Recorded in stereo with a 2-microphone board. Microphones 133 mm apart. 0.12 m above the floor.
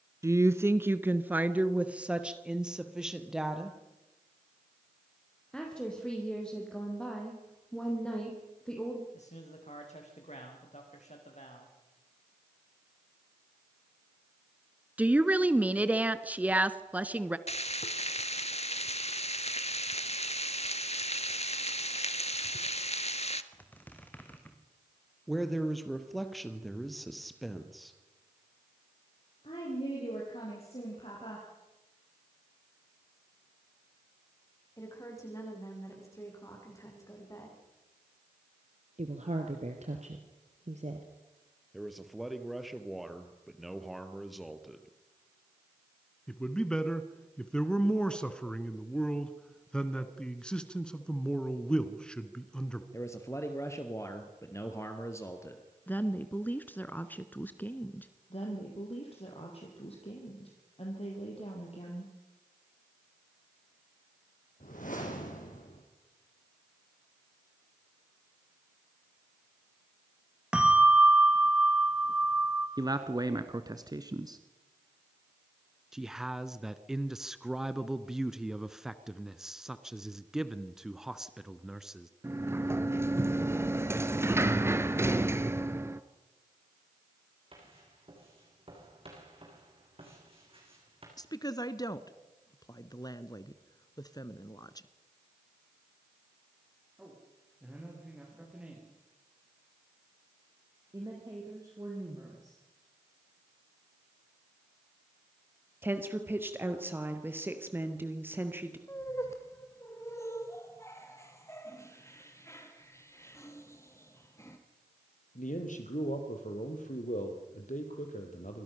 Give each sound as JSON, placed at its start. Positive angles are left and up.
{"t": 0.2, "sound": "a woman speaking", "side_deg": -20, "distance_m": 1.1}
{"t": 5.5, "sound": "a woman speaking", "side_deg": 5, "distance_m": 5.0}
{"t": 9.1, "sound": "a man speaking", "side_deg": 60, "distance_m": 7.0}
{"t": 15.0, "sound": "a woman speaking", "side_deg": -10, "distance_m": 1.2}
{"t": 17.5, "sound": "frying", "side_deg": 55, "distance_m": 1.2}
{"t": 23.5, "sound": "a squeak", "side_deg": 10, "distance_m": 3.0}
{"t": 25.3, "sound": "a man speaking", "side_deg": 0, "distance_m": 2.5}
{"t": 29.4, "sound": "a woman speaking", "side_deg": 45, "distance_m": 8.0}
{"t": 34.8, "sound": "a woman speaking", "side_deg": 25, "distance_m": 9.0}
{"t": 39.0, "sound": "a woman speaking", "side_deg": -60, "distance_m": 2.5}
{"t": 41.7, "sound": "a man speaking", "side_deg": 0, "distance_m": 2.5}
{"t": 46.3, "sound": "a man speaking", "side_deg": 5, "distance_m": 1.8}
{"t": 52.9, "sound": "a man speaking", "side_deg": 20, "distance_m": 2.5}
{"t": 55.9, "sound": "a woman speaking", "side_deg": 15, "distance_m": 1.2}
{"t": 58.3, "sound": "a woman speaking", "side_deg": 45, "distance_m": 5.0}
{"t": 64.6, "sound": "a whoosh", "side_deg": 80, "distance_m": 5.0}
{"t": 70.5, "sound": "a bell", "side_deg": -10, "distance_m": 4.0}
{"t": 72.8, "sound": "a man speaking", "side_deg": -30, "distance_m": 1.3}
{"t": 75.9, "sound": "a man speaking", "side_deg": -5, "distance_m": 1.2}
{"t": 82.2, "sound": "a sliding door", "side_deg": -20, "distance_m": 1.1}
{"t": 87.5, "sound": "writing", "side_deg": -45, "distance_m": 7.5}
{"t": 91.2, "sound": "a woman speaking", "side_deg": 30, "distance_m": 1.2}
{"t": 97.0, "sound": "a man speaking", "side_deg": -10, "distance_m": 7.0}
{"t": 100.9, "sound": "a woman speaking", "side_deg": -25, "distance_m": 5.5}
{"t": 105.8, "sound": "a woman speaking", "side_deg": -15, "distance_m": 3.0}
{"t": 108.9, "sound": "laughter", "side_deg": 20, "distance_m": 3.5}
{"t": 115.3, "sound": "a man speaking", "side_deg": 70, "distance_m": 4.5}